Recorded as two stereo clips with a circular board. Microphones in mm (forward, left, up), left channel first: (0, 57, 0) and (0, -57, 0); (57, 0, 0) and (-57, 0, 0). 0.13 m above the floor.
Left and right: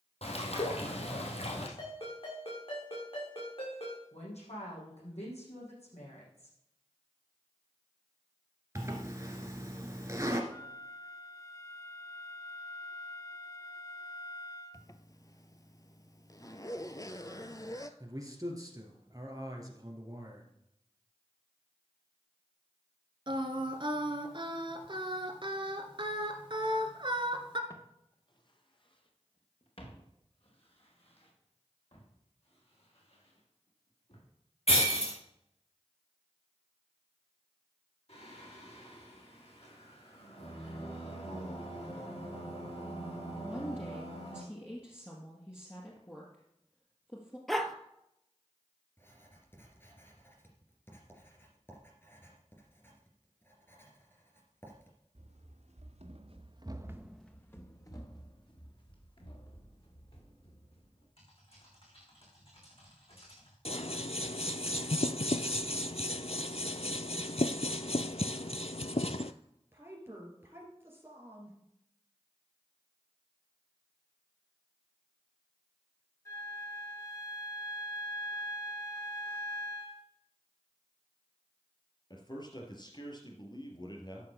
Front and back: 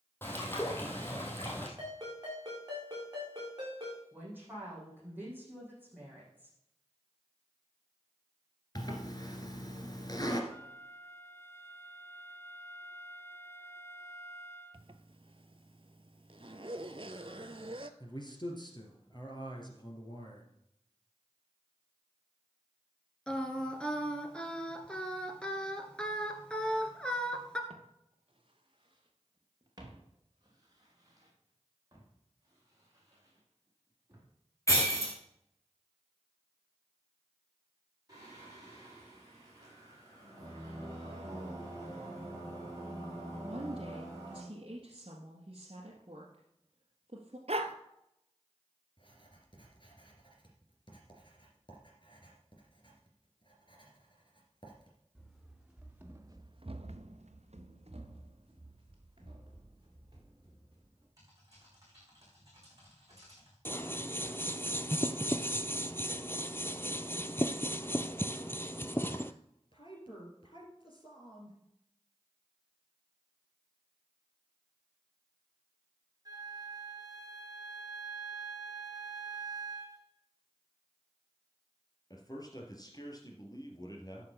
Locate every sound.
0.2 s a bird: 70° left, 2.5 m
1.8 s a ringtone: 125° left, 6.5 m
4.1 s a woman speaking: 105° left, 6.5 m
8.8 s a zipper: 35° right, 1.7 m
10.5 s a flute: 55° left, 0.8 m
14.7 s a zipper: 145° left, 0.6 m
18.0 s a man speaking: 40° right, 2.5 m
23.3 s singing: 80° right, 1.3 m
27.7 s footsteps: 150° left, 1.6 m; by 34.2 s 120° left, 7.5 m
34.7 s breaking glass: 65° left, 2.5 m
38.1 s singing: 120° left, 6 m
43.4 s a woman speaking: 155° left, 2 m
47.5 s a dog barking: straight behind, 0.9 m
49.0 s writing: 25° left, 2.5 m
55.1 s running footsteps: 90° right, 3 m; by 61.1 s 125° left, 6.5 m
61.2 s typing on a keyboard: 120° left, 7 m
63.6 s scissors: 70° left, 0.5 m
69.7 s a woman speaking: 25° right, 2.5 m
76.2 s a flute: 140° left, 2 m
82.1 s a man speaking: 50° left, 2.5 m